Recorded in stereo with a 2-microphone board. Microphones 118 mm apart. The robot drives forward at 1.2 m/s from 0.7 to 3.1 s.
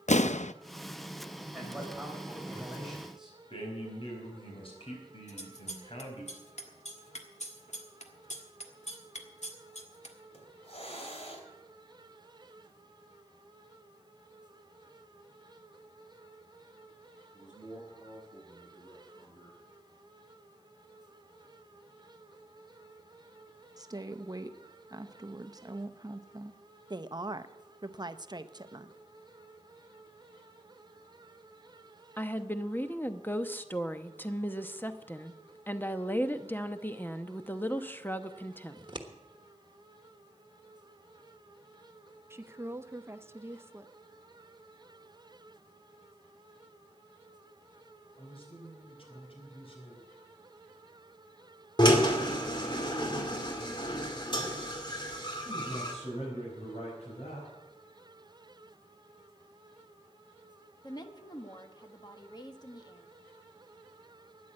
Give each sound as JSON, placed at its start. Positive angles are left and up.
{"t": 0.1, "sound": "an explosion", "side_deg": 85, "distance_m": 0.5}
{"t": 1.5, "sound": "a man speaking", "side_deg": -5, "distance_m": 5.0}
{"t": 3.5, "sound": "a man speaking", "side_deg": 50, "distance_m": 4.5}
{"t": 5.3, "sound": "scissors", "side_deg": 75, "distance_m": 1.6}
{"t": 10.3, "sound": "a hiss", "side_deg": 60, "distance_m": 3.0}
{"t": 17.3, "sound": "a man speaking", "side_deg": 35, "distance_m": 10.0}
{"t": 23.8, "sound": "a woman speaking", "side_deg": -35, "distance_m": 0.6}
{"t": 26.9, "sound": "a woman speaking", "side_deg": -35, "distance_m": 0.6}
{"t": 32.2, "sound": "a woman speaking", "side_deg": 15, "distance_m": 0.8}
{"t": 38.8, "sound": "scissors", "side_deg": -40, "distance_m": 1.2}
{"t": 42.3, "sound": "a woman speaking", "side_deg": -20, "distance_m": 0.5}
{"t": 48.2, "sound": "a man speaking", "side_deg": 55, "distance_m": 3.5}
{"t": 51.8, "sound": "a drill", "side_deg": 40, "distance_m": 2.0}
{"t": 55.4, "sound": "a man speaking", "side_deg": 55, "distance_m": 6.0}
{"t": 60.8, "sound": "a woman speaking", "side_deg": 35, "distance_m": 1.3}